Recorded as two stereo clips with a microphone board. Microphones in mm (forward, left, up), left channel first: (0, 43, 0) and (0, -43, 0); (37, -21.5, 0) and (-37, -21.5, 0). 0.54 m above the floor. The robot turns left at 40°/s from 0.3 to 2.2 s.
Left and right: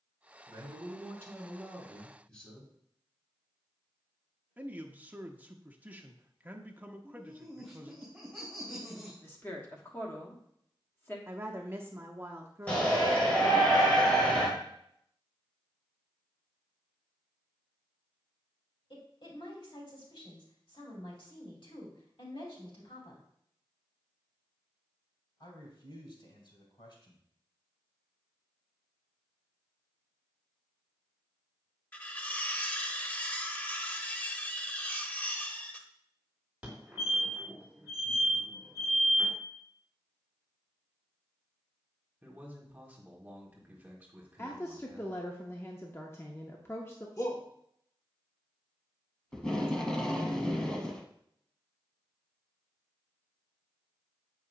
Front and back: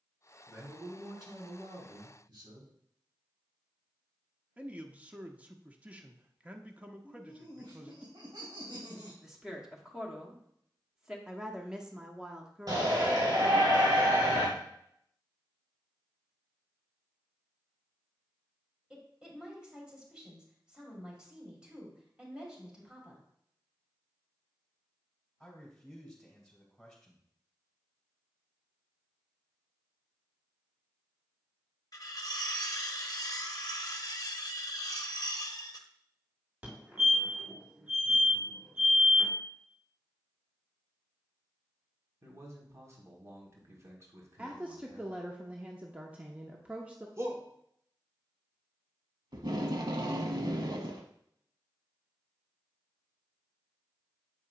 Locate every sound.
0.5 s a man speaking: 120° right, 3 m; by 2.7 s 170° left, 3 m
4.6 s a man speaking: 135° right, 0.7 m
7.0 s laughter: straight behind, 3 m
9.2 s a woman speaking: 105° left, 1.2 m
11.3 s a woman speaking: 110° right, 0.8 m
12.7 s a shout: 165° left, 2.5 m
18.9 s a woman speaking: 100° left, 3 m
25.4 s a man speaking: 80° left, 2.5 m
31.9 s cutlery clinking: 20° left, 0.7 m
36.6 s a fire alarm: 150° right, 2 m
42.2 s a man speaking: 155° right, 1.8 m
44.4 s a woman speaking: 125° left, 0.7 m
47.2 s a shout: 140° left, 1.6 m
49.3 s tape being pulled: 170° left, 1.0 m